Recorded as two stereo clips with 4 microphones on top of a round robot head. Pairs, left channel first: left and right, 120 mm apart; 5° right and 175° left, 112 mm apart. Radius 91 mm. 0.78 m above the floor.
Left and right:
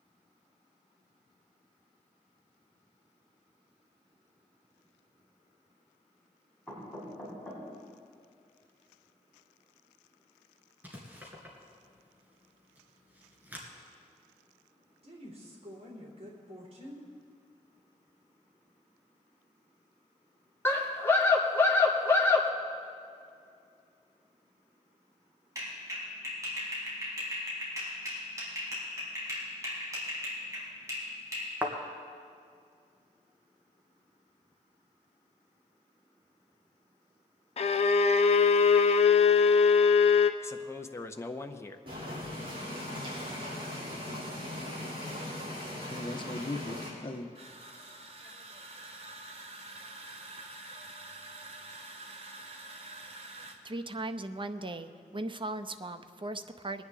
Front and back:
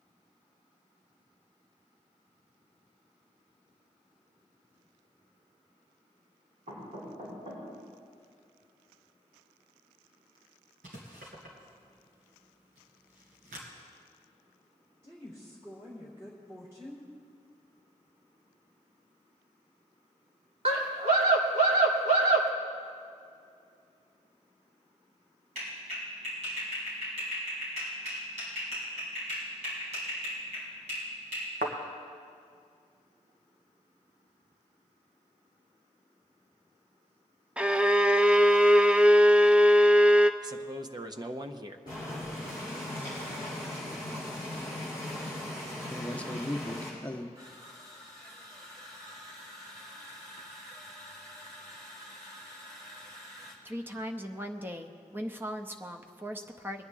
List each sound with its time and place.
6.7 s knocking: 170° left, 6 m
10.8 s writing: 165° right, 3 m
15.0 s a woman speaking: 120° right, 3 m
20.6 s a scream: 160° left, 3 m
25.6 s a clap: 150° right, 5 m
31.6 s a thud: 165° right, 3 m
37.6 s a violin: 95° left, 0.7 m
40.4 s a man speaking: 145° left, 0.9 m
41.9 s boiling: 130° right, 6 m
45.9 s a man speaking: 70° left, 1.0 m
47.4 s crushing: 120° right, 1.4 m
53.6 s a woman speaking: 120° right, 0.7 m